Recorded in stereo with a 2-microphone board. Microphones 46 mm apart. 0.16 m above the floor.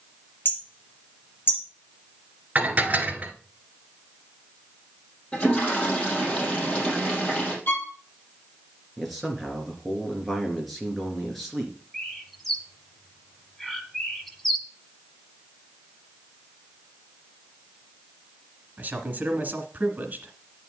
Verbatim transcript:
Yet somehow the whole environment seemed only asleep. I shall consider myself privileged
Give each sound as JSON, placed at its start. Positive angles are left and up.
{"t": 0.5, "sound": "hammering", "side_deg": 50, "distance_m": 1.9}
{"t": 2.5, "sound": "dishes clattering", "side_deg": -35, "distance_m": 1.6}
{"t": 5.3, "sound": "a toilet flushing", "side_deg": 25, "distance_m": 4.0}
{"t": 7.7, "sound": "a violin", "side_deg": 50, "distance_m": 2.0}
{"t": 9.0, "sound": "a man speaking", "side_deg": 0, "distance_m": 2.5}
{"t": 11.9, "sound": "a bird", "side_deg": 5, "distance_m": 1.5}
{"t": 18.8, "sound": "a man speaking", "side_deg": -35, "distance_m": 1.9}